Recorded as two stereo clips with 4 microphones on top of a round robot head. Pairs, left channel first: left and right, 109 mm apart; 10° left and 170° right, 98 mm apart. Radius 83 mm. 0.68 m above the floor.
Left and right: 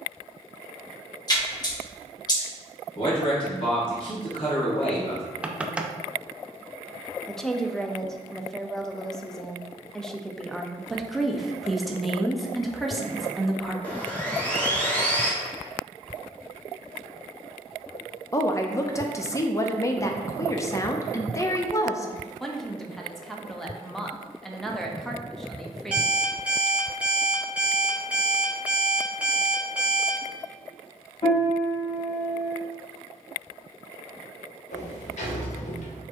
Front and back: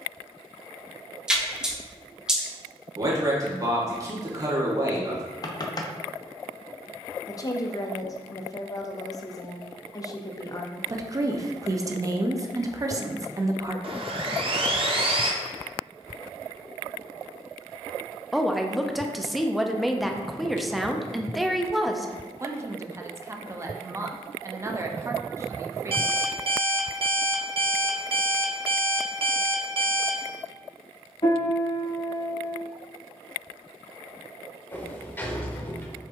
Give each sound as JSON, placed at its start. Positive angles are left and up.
{"t": 1.3, "sound": "a splash", "azimuth_deg": 110, "distance_m": 1.3}
{"t": 3.0, "sound": "a man speaking", "azimuth_deg": 135, "distance_m": 1.9}
{"t": 5.4, "sound": "knocking", "azimuth_deg": -15, "distance_m": 0.6}
{"t": 7.3, "sound": "a woman speaking", "azimuth_deg": 5, "distance_m": 0.6}
{"t": 10.9, "sound": "a woman speaking", "azimuth_deg": 180, "distance_m": 0.7}
{"t": 13.8, "sound": "sawing", "azimuth_deg": 165, "distance_m": 0.7}
{"t": 18.3, "sound": "a woman speaking", "azimuth_deg": 100, "distance_m": 0.5}
{"t": 22.4, "sound": "a woman speaking", "azimuth_deg": 170, "distance_m": 0.6}
{"t": 25.9, "sound": "an alarm clock", "azimuth_deg": -170, "distance_m": 0.6}
{"t": 31.2, "sound": "a piano", "azimuth_deg": 45, "distance_m": 2.0}
{"t": 34.7, "sound": "a sliding door", "azimuth_deg": 80, "distance_m": 0.8}